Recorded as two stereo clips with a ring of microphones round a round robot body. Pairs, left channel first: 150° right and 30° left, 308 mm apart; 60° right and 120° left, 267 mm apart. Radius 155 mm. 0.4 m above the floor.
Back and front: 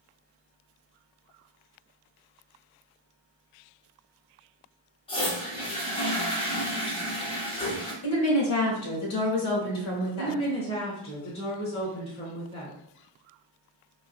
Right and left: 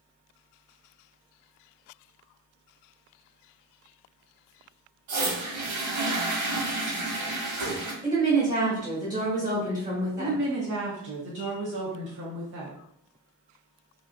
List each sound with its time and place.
5.1 s a toilet flushing: 140° left, 1.6 m
8.0 s a woman speaking: 165° right, 1.5 m
10.2 s a woman speaking: 145° left, 1.1 m